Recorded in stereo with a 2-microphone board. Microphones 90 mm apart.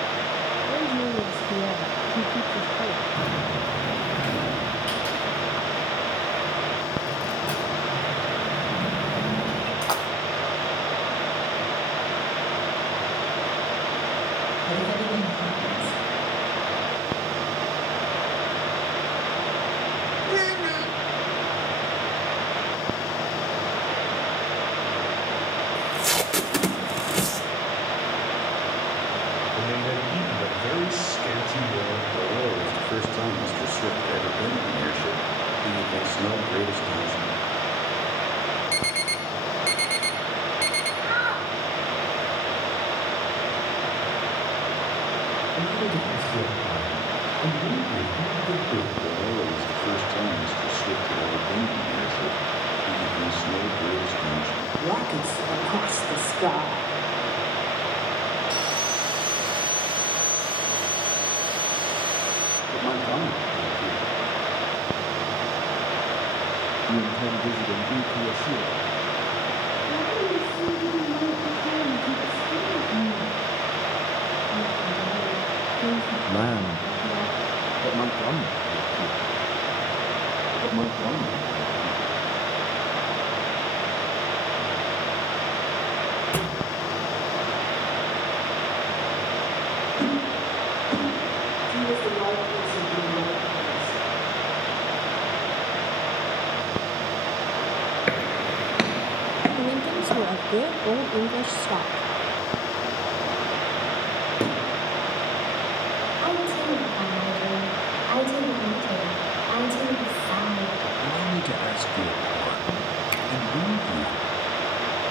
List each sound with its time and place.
0.7 s a woman speaking: 10° left (ahead or behind), 0.9 m
3.1 s a sliding door: 20° left (ahead or behind), 5 m
9.8 s a splash: 50° left (ahead or behind), 1.7 m
14.7 s a woman speaking: 80° left, 8.5 m
20.3 s a child speaking: 40° right (ahead or behind), 0.7 m
25.8 s tape being pulled: 5° left (ahead or behind), 1.8 m
29.6 s a man speaking: 10° right (ahead or behind), 3.5 m
32.1 s a man speaking: 25° right (ahead or behind), 3 m
38.7 s an alarm: 25° left (ahead or behind), 1.2 m
41.0 s a shout: 30° right (ahead or behind), 3.5 m
45.5 s a man speaking: 85° left, 3 m
49.0 s a man speaking: 80° left, 2.5 m
54.8 s a woman speaking: 20° right (ahead or behind), 2.5 m
58.5 s sawing: 65° right (ahead or behind), 1.0 m
62.7 s a man speaking: 70° left (ahead or behind), 2.5 m
66.9 s a man speaking: 25° left (ahead or behind), 0.8 m
69.9 s a woman speaking: 70° left (ahead or behind), 2.5 m
76.3 s a man speaking: 20° left (ahead or behind), 0.5 m
77.8 s a man speaking: 45° left (ahead or behind), 1.1 m
80.6 s a man speaking: 30° right (ahead or behind), 1.9 m
86.3 s a thud: 20° left (ahead or behind), 1.1 m
90.0 s a whoosh: 5° right (ahead or behind), 5 m
91.7 s a woman speaking: 25° left (ahead or behind), 3.5 m
98.1 s footsteps: 20° left (ahead or behind), 1.0 m; by 100.3 s 40° right (ahead or behind), 1.7 m
99.6 s a woman speaking: 70° right (ahead or behind), 1.0 m
104.4 s a thud: 10° left (ahead or behind), 0.9 m
106.2 s a woman speaking: 65° right (ahead or behind), 4 m
111.0 s a man speaking: 70° left (ahead or behind), 1.1 m
113.1 s a finger snap: 75° left (ahead or behind), 1.7 m